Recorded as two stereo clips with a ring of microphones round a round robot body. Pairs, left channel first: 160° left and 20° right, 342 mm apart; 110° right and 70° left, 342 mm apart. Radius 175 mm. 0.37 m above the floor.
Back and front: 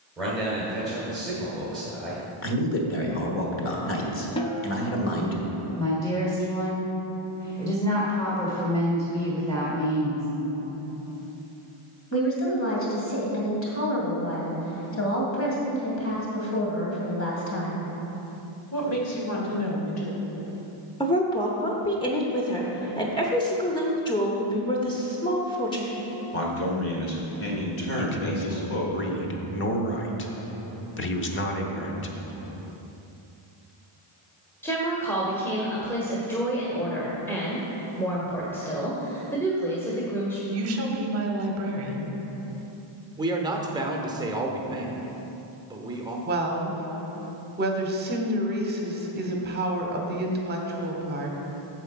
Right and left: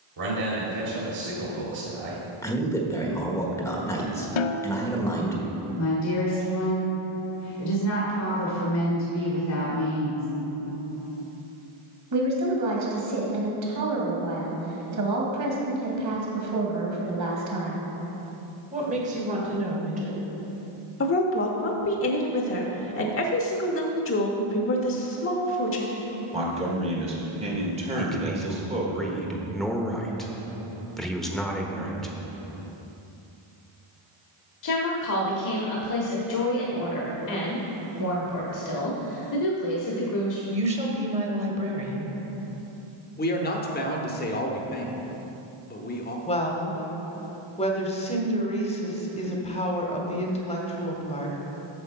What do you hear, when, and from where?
0.2 s a man speaking: 70° left, 2 m
2.4 s a man speaking: 170° left, 1.3 m
4.4 s a snare drum: 125° right, 0.5 m
5.8 s a woman speaking: 125° right, 1.9 m
12.1 s a woman speaking: 105° left, 2 m
18.7 s a woman speaking: 130° left, 1.9 m
21.0 s a woman speaking: 135° right, 0.9 m
26.3 s a man speaking: 130° left, 1.8 m
28.0 s a man speaking: 160° left, 0.9 m
34.6 s a woman speaking: 120° right, 1.3 m
40.5 s a woman speaking: straight ahead, 1.0 m
43.2 s a man speaking: 90° right, 1.0 m
46.3 s a woman speaking: 55° right, 1.2 m